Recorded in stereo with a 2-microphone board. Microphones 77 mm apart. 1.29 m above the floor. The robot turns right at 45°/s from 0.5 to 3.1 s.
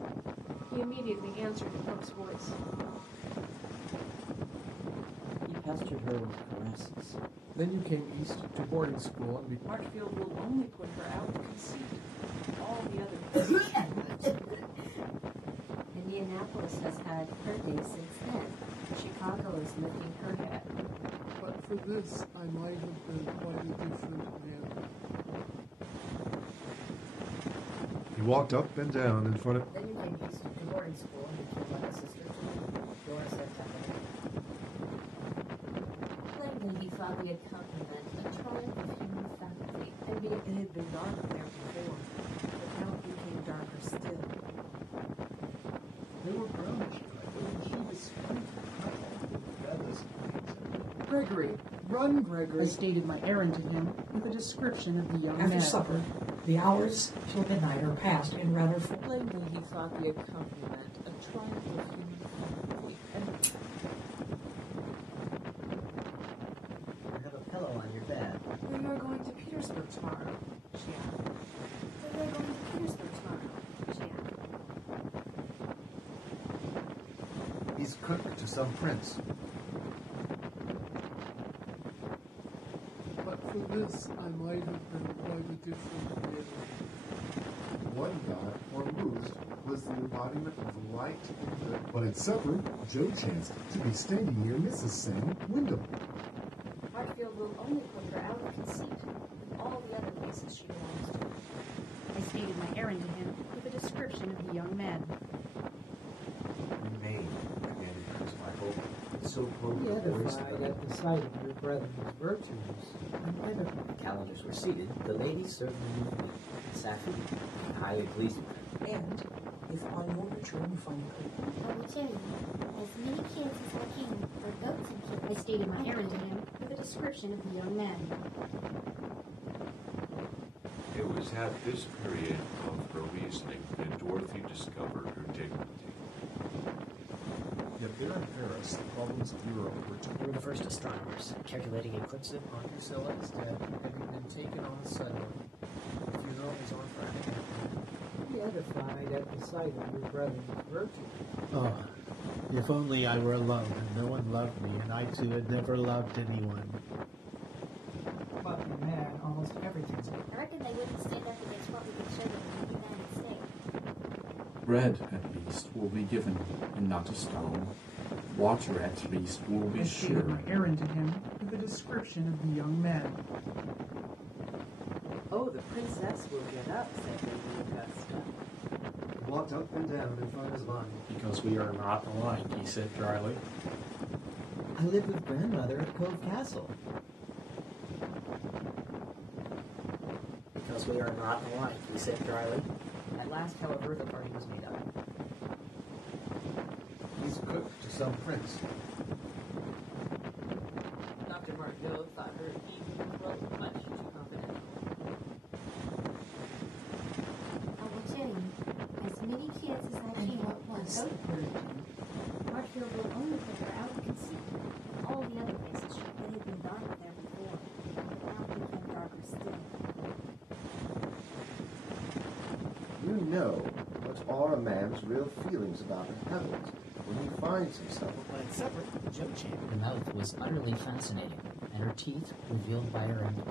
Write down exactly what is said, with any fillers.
He immediately answered the cook's voice. He pestered her with caresses. Then you came east to boarding school and be Hartfield will only put her out of conceit. All the other Indianapolis has had her day since then. Chicago is lifting her head. But for this, I might have been quite a different man. He walked up and down in front of... Then you came east to boarding school and became like a sister to Dora said to her. Plainly, he thought the accompaniment a triumph of human faculty, and yet it had been dark there before, but now it became darker still. They were brownish, and she was sweet, feathers. Gregory, run, Gregory. I stated my errand to him with a description of the young man. After supper, the hours till midnight are passed in rather plainly he thought the accompaniment a triumph of human faculty, and you have a pillow on your bed. We are going to Petersburg tomorrow, she asked. We are going to Petersburg tomorrow, she asked. He's cook to some prince. But for this, I might have been quite a different man. One god, Hormuzd, was the embodiment of light and good. But at supper, Joe chanced to be standing near Missus Sam Wyndham. Hartfield will only put her out of conceit with all the other places she belongs to. I stated my errand to him with a description of the young man. Remain, commanded Prince Michael, so close the voice that at the sight of your brethren's virtues. When neither of the calendars were seated, the ladies served the new queen, Safi, and highly pleased with her. And, if on your return you find her, I will tell you, as many kids as I can, or goats and kids. I stated my errand to him with a description of the young man. It was at this period of her reasoning that Dorothy discovered her dignity. Yet there in Paris, the problems of Europe were to... We were the first astronomers, calculating eclipses on Drusilla's dead, having been taken on a sudden. The funeral is on Friday. Be edified at the sight of your brethren's virtue. Oh, if only I were alone, and no one loved me, and I too had never loved anyone. But for man, almost everything's... I reckon they wouldn't stand up against what we could show them in the United States. Bread, at least, will be given, and not a stone. Water, at least, will be sure. I stated my errand to him with a description of the young man. Oh, the princess will get up, said Lady Augusta. He walked up and down in front of his body. Because we are not alike, he said dryly. I live with grandmother at Cove Castle. Because we are not alike, he said dryly. At last, however, the party was made up. He's cook to some prince. Doctor Margot thought her evening clothes much too confidential. I will tell you, as many kids as I can. What was the virgin? Hartfield will only put her out of conceit. All the other places she had been dark there before, but now became darker still. You know what are a man's real feelings about the heavens when he finds himself. When at supper, Joe Chan, her mouth was utterly fascinating, and her teeth revealed by her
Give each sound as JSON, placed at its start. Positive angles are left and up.
{"t": 0.7, "sound": "a woman speaking", "azimuth_deg": 145, "distance_m": 0.9}
{"t": 5.5, "sound": "a man speaking", "side_deg": -50, "distance_m": 0.8}
{"t": 7.5, "sound": "a man speaking", "side_deg": -55, "distance_m": 0.6}
{"t": 9.7, "sound": "a woman speaking", "side_deg": -30, "distance_m": 1.1}
{"t": 13.3, "sound": "a cough", "side_deg": 70, "distance_m": 1.5}
{"t": 15.9, "sound": "a woman speaking", "side_deg": -35, "distance_m": 1.8}
{"t": 21.4, "sound": "a woman speaking", "side_deg": -35, "distance_m": 0.5}
{"t": 28.2, "sound": "a man speaking", "side_deg": 5, "distance_m": 0.5}
{"t": 29.7, "sound": "a man speaking", "side_deg": 50, "distance_m": 1.9}
{"t": 36.4, "sound": "a woman speaking", "side_deg": 45, "distance_m": 2.0}
{"t": 40.5, "sound": "a woman speaking", "side_deg": 15, "distance_m": 1.1}
{"t": 46.2, "sound": "a man speaking", "side_deg": 50, "distance_m": 2.0}
{"t": 51.1, "sound": "a woman speaking", "side_deg": -60, "distance_m": 1.1}
{"t": 52.6, "sound": "a woman speaking", "side_deg": -60, "distance_m": 0.7}
{"t": 55.4, "sound": "a man speaking", "side_deg": 60, "distance_m": 1.9}
{"t": 59.0, "sound": "a woman speaking", "side_deg": -60, "distance_m": 0.6}
{"t": 63.4, "sound": "scissors", "side_deg": 85, "distance_m": 1.1}
{"t": 67.1, "sound": "a man speaking", "side_deg": 50, "distance_m": 1.1}
{"t": 68.7, "sound": "a woman speaking", "side_deg": -15, "distance_m": 1.4}
{"t": 72.0, "sound": "a woman speaking", "side_deg": -20, "distance_m": 1.3}
{"t": 77.8, "sound": "a man speaking", "side_deg": 40, "distance_m": 1.0}
{"t": 83.2, "sound": "a woman speaking", "side_deg": 30, "distance_m": 0.7}
{"t": 87.8, "sound": "a man speaking", "side_deg": 45, "distance_m": 1.4}
{"t": 91.9, "sound": "a man speaking", "side_deg": 45, "distance_m": 0.9}
{"t": 96.9, "sound": "a woman speaking", "side_deg": 45, "distance_m": 1.8}
{"t": 102.1, "sound": "a woman speaking", "side_deg": 20, "distance_m": 0.6}
{"t": 106.8, "sound": "a man speaking", "side_deg": 65, "distance_m": 1.7}
{"t": 109.7, "sound": "a man speaking", "side_deg": 60, "distance_m": 0.8}
{"t": 113.8, "sound": "a man speaking", "side_deg": 45, "distance_m": 1.3}
{"t": 118.8, "sound": "a woman speaking", "side_deg": 45, "distance_m": 1.8}
{"t": 121.6, "sound": "a woman speaking", "side_deg": 85, "distance_m": 1.3}
{"t": 125.3, "sound": "a woman speaking", "side_deg": 80, "distance_m": 1.4}
{"t": 130.9, "sound": "a man speaking", "side_deg": 0, "distance_m": 1.3}
{"t": 137.8, "sound": "a man speaking", "side_deg": -55, "distance_m": 0.7}
{"t": 140.2, "sound": "a man speaking", "side_deg": -5, "distance_m": 1.2}
{"t": 142.5, "sound": "a man speaking", "side_deg": 50, "distance_m": 1.0}
{"t": 148.2, "sound": "a man speaking", "side_deg": -50, "distance_m": 1.0}
{"t": 151.5, "sound": "a man speaking", "side_deg": -65, "distance_m": 0.6}
{"t": 158.4, "sound": "a man speaking", "side_deg": 45, "distance_m": 2.0}
{"t": 160.3, "sound": "a woman speaking", "side_deg": -65, "distance_m": 0.9}
{"t": 164.7, "sound": "a man speaking", "side_deg": 0, "distance_m": 1.2}
{"t": 169.8, "sound": "a woman speaking", "side_deg": 35, "distance_m": 0.8}
{"t": 175.3, "sound": "a woman speaking", "side_deg": -35, "distance_m": 1.1}
{"t": 179.2, "sound": "a man speaking", "side_deg": 45, "distance_m": 1.6}
{"t": 181.1, "sound": "a man speaking", "side_deg": -15, "distance_m": 1.2}
{"t": 184.8, "sound": "a man speaking", "side_deg": 30, "distance_m": 0.6}
{"t": 190.6, "sound": "a man speaking", "side_deg": -45, "distance_m": 1.2}
{"t": 193.2, "sound": "a man speaking", "side_deg": 40, "distance_m": 0.9}
{"t": 197.2, "sound": "a man speaking", "side_deg": 80, "distance_m": 1.6}
{"t": 201.3, "sound": "a man speaking", "side_deg": 45, "distance_m": 1.7}
{"t": 207.8, "sound": "a woman speaking", "side_deg": -35, "distance_m": 1.6}
{"t": 210.1, "sound": "a woman speaking", "side_deg": -45, "distance_m": 1.3}
{"t": 212.5, "sound": "a woman speaking", "side_deg": -20, "distance_m": 1.0}
{"t": 216.2, "sound": "a woman speaking", "side_deg": 75, "distance_m": 1.3}
{"t": 223.0, "sound": "a man speaking", "side_deg": -55, "distance_m": 0.8}
{"t": 228.3, "sound": "a man speaking", "side_deg": 10, "distance_m": 0.5}
{"t": 229.7, "sound": "a man speaking", "side_deg": 65, "distance_m": 0.7}